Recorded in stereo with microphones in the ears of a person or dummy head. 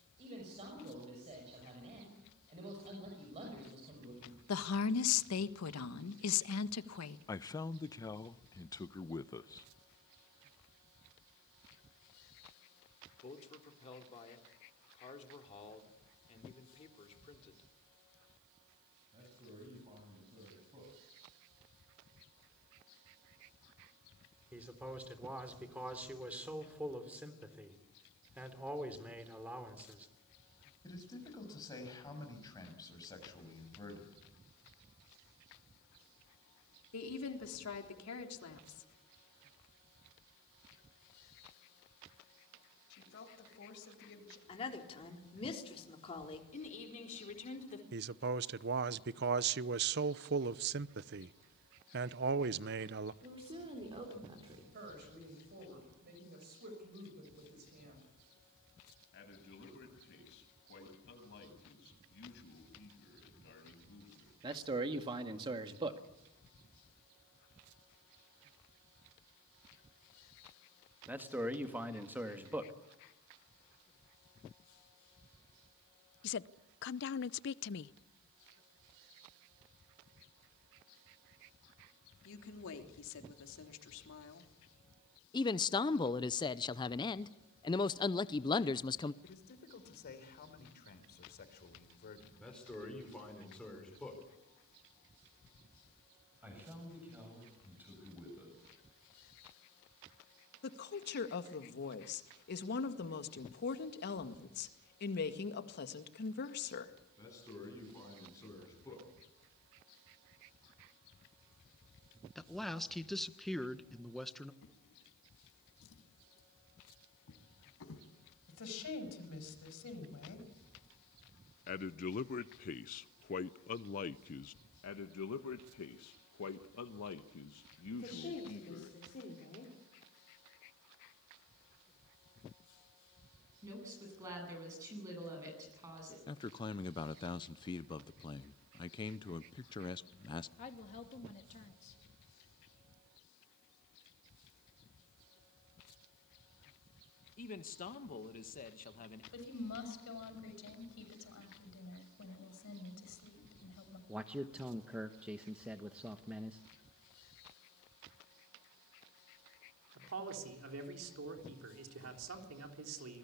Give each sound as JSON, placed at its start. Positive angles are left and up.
{"t": 0.2, "sound": "a man speaking", "side_deg": -35, "distance_m": 6.5}
{"t": 4.5, "sound": "a woman speaking", "side_deg": 75, "distance_m": 1.3}
{"t": 7.3, "sound": "a man speaking", "side_deg": 15, "distance_m": 0.6}
{"t": 13.2, "sound": "a man speaking", "side_deg": 35, "distance_m": 3.0}
{"t": 19.1, "sound": "a man speaking", "side_deg": -30, "distance_m": 7.5}
{"t": 24.5, "sound": "a man speaking", "side_deg": -10, "distance_m": 3.5}
{"t": 30.8, "sound": "a man speaking", "side_deg": 20, "distance_m": 6.5}
{"t": 36.9, "sound": "a woman speaking", "side_deg": 80, "distance_m": 3.5}
{"t": 42.9, "sound": "a woman speaking", "side_deg": 65, "distance_m": 7.5}
{"t": 44.5, "sound": "a woman speaking", "side_deg": 35, "distance_m": 4.0}
{"t": 46.5, "sound": "a woman speaking", "side_deg": 35, "distance_m": 4.0}
{"t": 47.9, "sound": "a man speaking", "side_deg": -55, "distance_m": 0.8}
{"t": 53.2, "sound": "a woman speaking", "side_deg": -30, "distance_m": 3.5}
{"t": 54.7, "sound": "a woman speaking", "side_deg": -60, "distance_m": 6.5}
{"t": 59.1, "sound": "a man speaking", "side_deg": 65, "distance_m": 7.5}
{"t": 64.4, "sound": "a man speaking", "side_deg": -25, "distance_m": 1.9}
{"t": 71.1, "sound": "a man speaking", "side_deg": -10, "distance_m": 1.8}
{"t": 76.2, "sound": "a woman speaking", "side_deg": 60, "distance_m": 0.7}
{"t": 82.2, "sound": "a woman speaking", "side_deg": 75, "distance_m": 3.5}
{"t": 85.3, "sound": "a man speaking", "side_deg": 20, "distance_m": 0.6}
{"t": 89.2, "sound": "a man speaking", "side_deg": 50, "distance_m": 4.0}
{"t": 92.4, "sound": "a man speaking", "side_deg": 0, "distance_m": 4.5}
{"t": 96.4, "sound": "a man speaking", "side_deg": -10, "distance_m": 8.0}
{"t": 100.6, "sound": "a woman speaking", "side_deg": 50, "distance_m": 1.8}
{"t": 107.2, "sound": "a man speaking", "side_deg": 20, "distance_m": 10.0}
{"t": 112.3, "sound": "a man speaking", "side_deg": 0, "distance_m": 1.3}
{"t": 114.6, "sound": "a drawer", "side_deg": 70, "distance_m": 3.5}
{"t": 118.5, "sound": "a woman speaking", "side_deg": 85, "distance_m": 6.0}
{"t": 121.7, "sound": "a man speaking", "side_deg": 40, "distance_m": 0.6}
{"t": 124.8, "sound": "a man speaking", "side_deg": 90, "distance_m": 1.1}
{"t": 127.9, "sound": "a woman speaking", "side_deg": 50, "distance_m": 4.5}
{"t": 133.6, "sound": "a woman speaking", "side_deg": -20, "distance_m": 9.5}
{"t": 136.3, "sound": "a man speaking", "side_deg": 25, "distance_m": 0.6}
{"t": 140.6, "sound": "a woman speaking", "side_deg": 40, "distance_m": 2.5}
{"t": 147.4, "sound": "a man speaking", "side_deg": 40, "distance_m": 1.6}
{"t": 149.3, "sound": "a woman speaking", "side_deg": 80, "distance_m": 6.5}
{"t": 154.1, "sound": "a man speaking", "side_deg": -10, "distance_m": 1.1}
{"t": 159.9, "sound": "a man speaking", "side_deg": -80, "distance_m": 3.5}